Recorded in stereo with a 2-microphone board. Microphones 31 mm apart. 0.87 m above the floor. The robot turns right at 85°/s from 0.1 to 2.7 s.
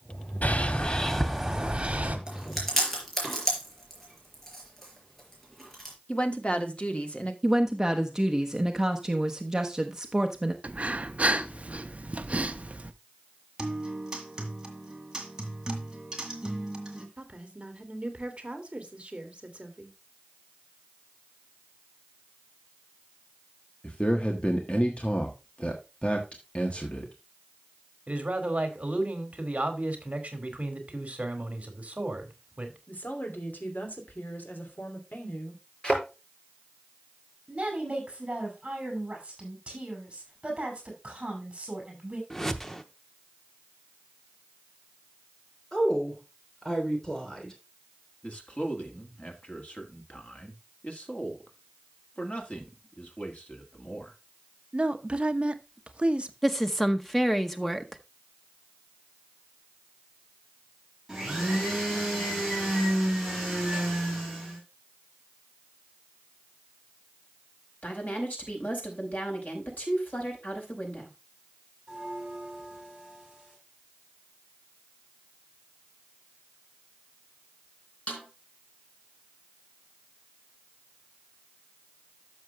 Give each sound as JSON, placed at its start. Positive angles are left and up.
{"t": 0.4, "sound": "a bird", "azimuth_deg": 115, "distance_m": 1.2}
{"t": 2.3, "sound": "chewing", "side_deg": -25, "distance_m": 4.0}
{"t": 6.1, "sound": "a woman speaking", "side_deg": 40, "distance_m": 1.4}
{"t": 7.4, "sound": "a woman speaking", "side_deg": -15, "distance_m": 0.8}
{"t": 10.6, "sound": "breathing", "side_deg": -45, "distance_m": 0.6}
{"t": 13.6, "sound": "a guitar", "side_deg": -20, "distance_m": 2.0}
{"t": 17.2, "sound": "a woman speaking", "side_deg": -35, "distance_m": 2.0}
{"t": 23.8, "sound": "a man speaking", "side_deg": 40, "distance_m": 1.3}
{"t": 28.1, "sound": "a man speaking", "side_deg": -45, "distance_m": 2.0}
{"t": 32.9, "sound": "a woman speaking", "side_deg": 75, "distance_m": 2.5}
{"t": 35.8, "sound": "a thud", "side_deg": 30, "distance_m": 5.5}
{"t": 37.5, "sound": "a woman speaking", "side_deg": -35, "distance_m": 5.5}
{"t": 42.3, "sound": "a whoosh", "side_deg": 15, "distance_m": 0.8}
{"t": 45.7, "sound": "a woman speaking", "side_deg": 20, "distance_m": 3.0}
{"t": 48.2, "sound": "a man speaking", "side_deg": 45, "distance_m": 1.6}
{"t": 54.7, "sound": "a woman speaking", "side_deg": -35, "distance_m": 0.8}
{"t": 56.4, "sound": "a woman speaking", "side_deg": 5, "distance_m": 0.7}
{"t": 61.1, "sound": "a blender", "side_deg": -10, "distance_m": 7.0}
{"t": 67.8, "sound": "a woman speaking", "side_deg": 60, "distance_m": 4.5}
{"t": 71.9, "sound": "a bell", "side_deg": -10, "distance_m": 4.5}
{"t": 78.1, "sound": "a snare drum", "side_deg": 40, "distance_m": 4.0}